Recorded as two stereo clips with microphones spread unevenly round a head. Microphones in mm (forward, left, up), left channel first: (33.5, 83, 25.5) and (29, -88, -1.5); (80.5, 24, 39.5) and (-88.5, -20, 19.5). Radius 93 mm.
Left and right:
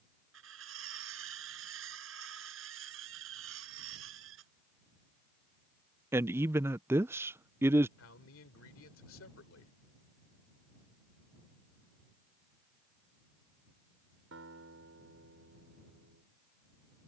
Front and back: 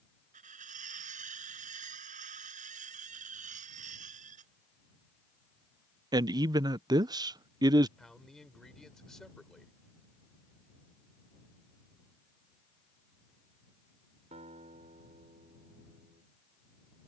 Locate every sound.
0.3 s cutlery clinking: 115° right
6.1 s a man speaking: 135° right
8.0 s a man speaking: 100° left
14.3 s a guitar: 110° right